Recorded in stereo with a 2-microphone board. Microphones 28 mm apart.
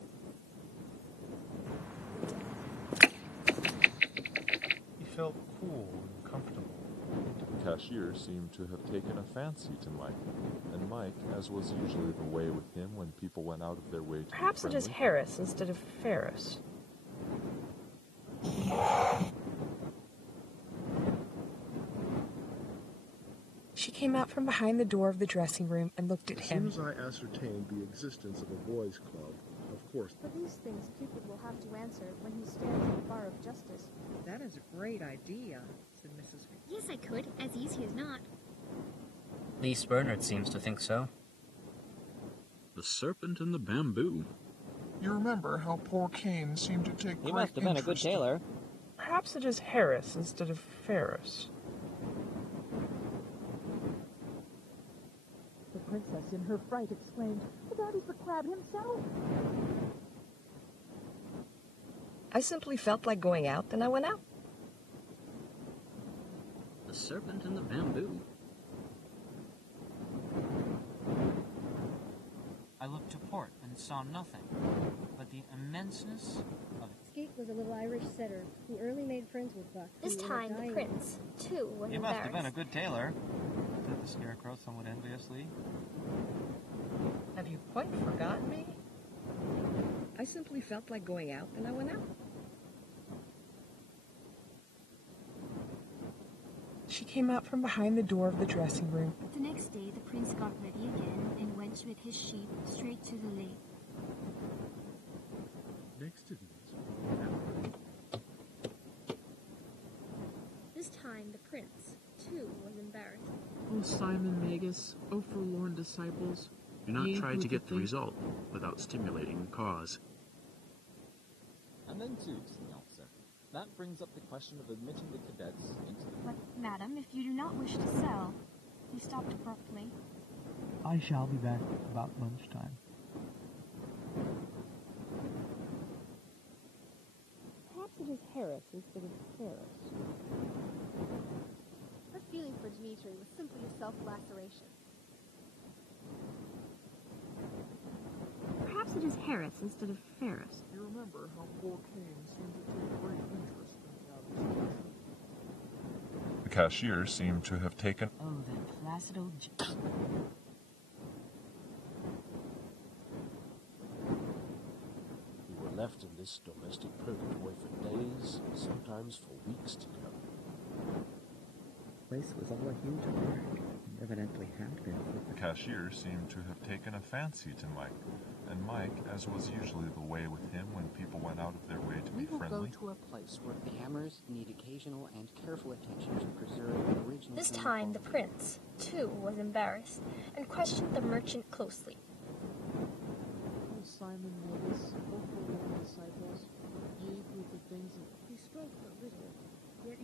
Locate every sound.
1.7 s footsteps: 85° right
3.0 s a crack: 80° right
5.0 s a man speaking: 40° left (ahead or behind)
7.5 s a man speaking: 25° right (ahead or behind)
14.3 s a woman speaking: 15° left (ahead or behind)
18.4 s a cat meowing: 10° left (ahead or behind)
23.8 s a woman speaking: 10° left (ahead or behind)
26.4 s a man speaking: 35° right (ahead or behind)
30.2 s a woman speaking: 5° left (ahead or behind)
34.2 s a woman speaking: 75° left (ahead or behind)
36.7 s a woman speaking: 5° right (ahead or behind)
39.6 s a man speaking: 15° left (ahead or behind)
42.8 s a man speaking: 10° left (ahead or behind)
45.0 s a woman speaking: 20° left (ahead or behind)
47.2 s a man speaking: 45° left (ahead or behind)
49.0 s a woman speaking: 25° left (ahead or behind)
55.7 s a woman speaking: 80° left
62.3 s a woman speaking: 25° left (ahead or behind)
66.9 s a man speaking: 35° right (ahead or behind)
72.8 s a man speaking: centre (ahead or behind)
77.0 s a woman speaking: 35° right (ahead or behind)
80.0 s a woman speaking: 15° left (ahead or behind)
81.9 s a man speaking: 45° left (ahead or behind)
87.4 s a woman speaking: 20° left (ahead or behind)
90.2 s a woman speaking: 60° left (ahead or behind)
96.9 s a woman speaking: 30° right (ahead or behind)
99.3 s a woman speaking: 65° right (ahead or behind)
106.0 s a man speaking: 55° left (ahead or behind)
107.6 s footsteps: 60° right (ahead or behind); by 109.2 s 65° right (ahead or behind)
110.8 s a woman speaking: 15° left (ahead or behind)
113.7 s a woman speaking: 45° right (ahead or behind)
116.9 s a man speaking: 10° left (ahead or behind)
121.9 s a man speaking: 60° left (ahead or behind)
126.2 s a woman speaking: 40° left (ahead or behind)
130.8 s a man speaking: 55° right (ahead or behind)
137.7 s a woman speaking: 60° left (ahead or behind)
142.1 s a woman speaking: 50° left (ahead or behind)
148.7 s a woman speaking: 55° left (ahead or behind)
150.7 s a woman speaking: 75° left (ahead or behind)
156.4 s a man speaking: 15° left (ahead or behind)
158.2 s a woman speaking: 60° right (ahead or behind)
159.6 s a gunshot: 10° right (ahead or behind)
165.5 s a man speaking: 20° right (ahead or behind)
172.1 s a man speaking: 75° right (ahead or behind)
175.3 s a man speaking: 45° left (ahead or behind)
182.1 s a woman speaking: centre (ahead or behind)
183.6 s a man speaking: 20° right (ahead or behind)
187.4 s a woman speaking: 25° left (ahead or behind)
193.7 s a woman speaking: 40° right (ahead or behind)
198.3 s a woman speaking: 20° right (ahead or behind)